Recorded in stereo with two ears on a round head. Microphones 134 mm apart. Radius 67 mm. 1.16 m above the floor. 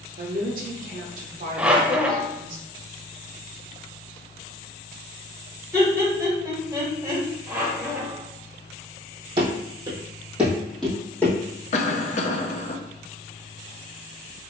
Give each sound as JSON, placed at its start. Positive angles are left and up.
{"t": 0.2, "sound": "a woman speaking", "side_deg": -60, "distance_m": 1.1}
{"t": 1.6, "sound": "a squeak", "side_deg": -10, "distance_m": 0.6}
{"t": 5.7, "sound": "laughter", "side_deg": -20, "distance_m": 2.0}
{"t": 7.5, "sound": "a squeak", "side_deg": -10, "distance_m": 1.1}
{"t": 9.4, "sound": "running footsteps", "side_deg": -35, "distance_m": 1.9}
{"t": 11.7, "sound": "a cough", "side_deg": 50, "distance_m": 0.7}